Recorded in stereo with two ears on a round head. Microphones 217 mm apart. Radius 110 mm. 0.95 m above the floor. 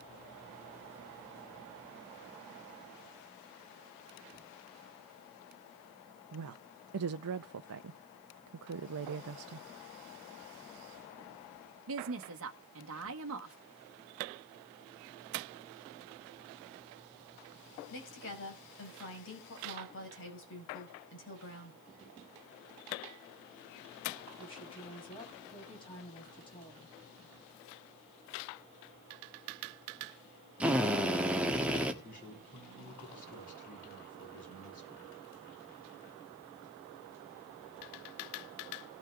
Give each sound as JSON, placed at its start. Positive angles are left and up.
{"t": 6.3, "sound": "a woman speaking", "side_deg": -65, "distance_m": 0.5}
{"t": 11.9, "sound": "a woman speaking", "side_deg": -60, "distance_m": 1.2}
{"t": 17.9, "sound": "a woman speaking", "side_deg": 55, "distance_m": 4.5}
{"t": 24.4, "sound": "a woman speaking", "side_deg": 20, "distance_m": 6.5}
{"t": 30.6, "sound": "a drill", "side_deg": -5, "distance_m": 1.4}
{"t": 32.0, "sound": "a man speaking", "side_deg": 35, "distance_m": 8.5}